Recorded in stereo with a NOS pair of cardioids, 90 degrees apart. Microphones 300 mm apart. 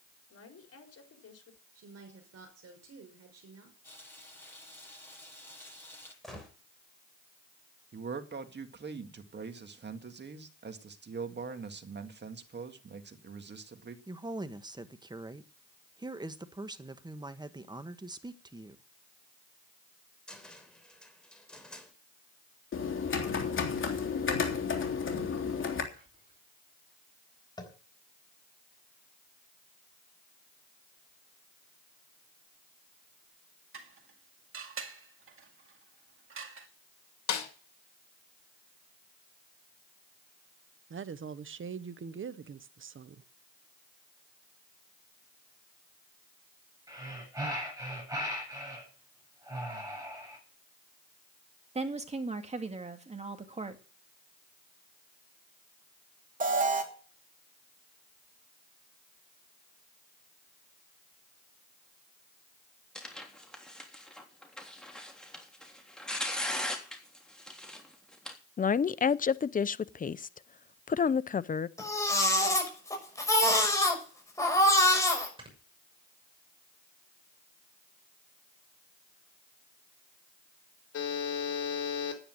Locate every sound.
0.3 s a woman speaking: 50° left, 5 m
1.8 s a woman speaking: 55° right, 5.5 m
3.8 s frying: 5° left, 9.5 m
6.2 s a gunshot: straight ahead, 5.5 m
7.9 s a man speaking: 35° right, 2 m
14.1 s a woman speaking: 15° right, 1.4 m
20.3 s a cupboard door: 5° left, 3.5 m
22.7 s typing on a keyboard: 40° left, 3.5 m
25.9 s whispering: 30° right, 8.5 m
27.6 s tapping: 15° left, 4 m
33.7 s dishes clattering: 45° right, 2 m
37.3 s a snare drum: 60° left, 2.5 m
40.9 s a woman speaking: 45° right, 1.1 m
46.9 s breathing: 10° right, 8 m
51.8 s a woman speaking: 20° right, 2 m
56.4 s an alarm: 25° right, 3 m
63.0 s tearing paper: straight ahead, 3.5 m
68.6 s a woman speaking: 25° left, 0.7 m
71.8 s a baby crying: 10° left, 6.5 m
75.4 s snoring: 15° right, 6 m
80.9 s a buzzer: 50° left, 4 m